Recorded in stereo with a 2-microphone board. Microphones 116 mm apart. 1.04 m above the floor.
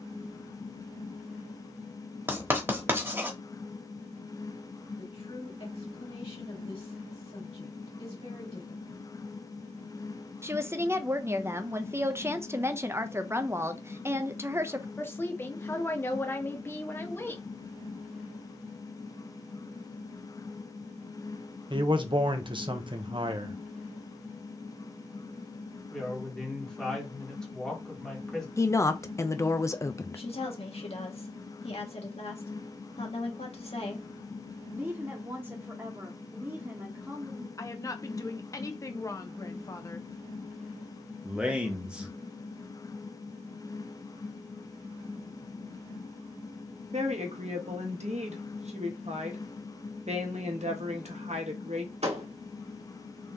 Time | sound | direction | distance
2.3 | writing | 20° right (ahead or behind) | 1.1 m
5.0 | a woman speaking | 50° left (ahead or behind) | 2.0 m
10.4 | a woman speaking | 25° right (ahead or behind) | 0.5 m
15.0 | a woman speaking | 20° left (ahead or behind) | 0.9 m
21.7 | a man speaking | 45° right (ahead or behind) | 0.7 m
25.9 | a woman speaking | 5° left (ahead or behind) | 1.7 m
28.6 | a woman speaking | 25° left (ahead or behind) | 0.5 m
30.1 | a woman speaking | 55° left (ahead or behind) | 1.4 m
34.7 | a woman speaking | 20° right (ahead or behind) | 0.9 m
37.6 | a woman speaking | 25° left (ahead or behind) | 0.7 m
41.2 | a man speaking | 10° right (ahead or behind) | 1.2 m
46.9 | a woman speaking | 75° right (ahead or behind) | 1.1 m
52.0 | a thud | 65° right (ahead or behind) | 1.1 m